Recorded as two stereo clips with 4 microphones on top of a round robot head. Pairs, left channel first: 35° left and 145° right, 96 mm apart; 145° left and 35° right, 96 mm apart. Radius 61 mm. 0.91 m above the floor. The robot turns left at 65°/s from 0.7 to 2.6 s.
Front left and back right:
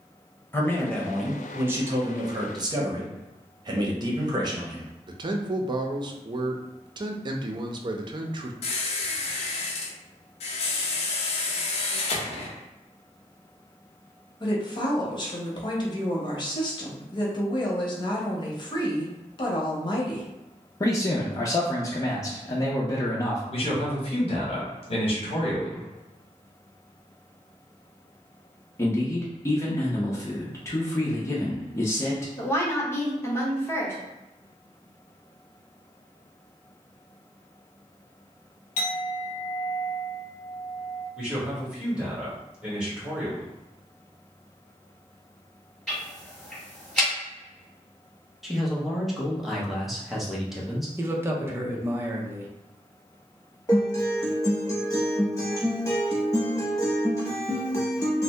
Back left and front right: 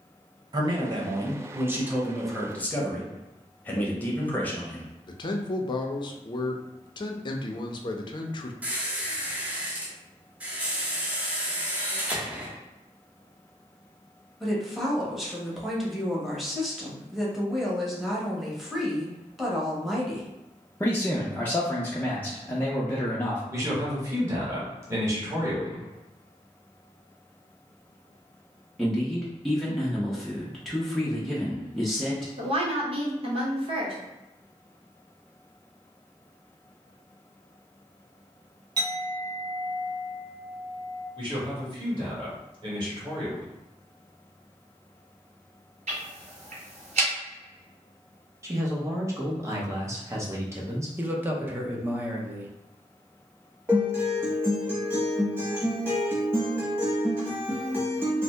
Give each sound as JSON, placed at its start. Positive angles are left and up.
{"t": 0.5, "sound": "a man speaking", "azimuth_deg": -25, "distance_m": 0.9}
{"t": 5.1, "sound": "a man speaking", "azimuth_deg": 180, "distance_m": 0.5}
{"t": 8.6, "sound": "a squeak", "azimuth_deg": 40, "distance_m": 0.6}
{"t": 14.4, "sound": "a woman speaking", "azimuth_deg": 55, "distance_m": 1.0}
{"t": 20.8, "sound": "a man speaking", "azimuth_deg": 80, "distance_m": 0.5}
{"t": 23.5, "sound": "a man speaking", "azimuth_deg": 25, "distance_m": 1.1}
{"t": 28.8, "sound": "a man speaking", "azimuth_deg": 60, "distance_m": 0.7}
{"t": 32.4, "sound": "a woman speaking", "azimuth_deg": -30, "distance_m": 0.9}
{"t": 38.8, "sound": "a clink", "azimuth_deg": 20, "distance_m": 0.8}
{"t": 41.2, "sound": "a man speaking", "azimuth_deg": -65, "distance_m": 1.7}
{"t": 45.9, "sound": "ticking", "azimuth_deg": -50, "distance_m": 1.7}
{"t": 48.4, "sound": "a man speaking", "azimuth_deg": -60, "distance_m": 0.9}
{"t": 51.0, "sound": "a man speaking", "azimuth_deg": -95, "distance_m": 0.7}
{"t": 53.7, "sound": "a guitar", "azimuth_deg": 15, "distance_m": 0.8}